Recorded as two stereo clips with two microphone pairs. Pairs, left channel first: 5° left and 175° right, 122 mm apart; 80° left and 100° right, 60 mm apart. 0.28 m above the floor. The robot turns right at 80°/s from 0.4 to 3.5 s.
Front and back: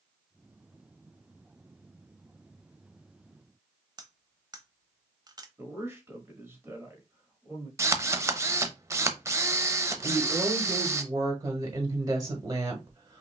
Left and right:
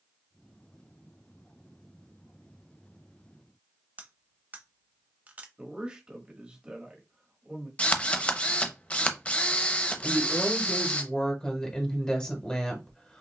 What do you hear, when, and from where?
4.0 s cutlery clinking: 140° right, 0.6 m
5.6 s a man speaking: 140° right, 1.3 m
7.8 s a drill: 135° left, 0.6 m
10.0 s a woman speaking: 145° left, 1.3 m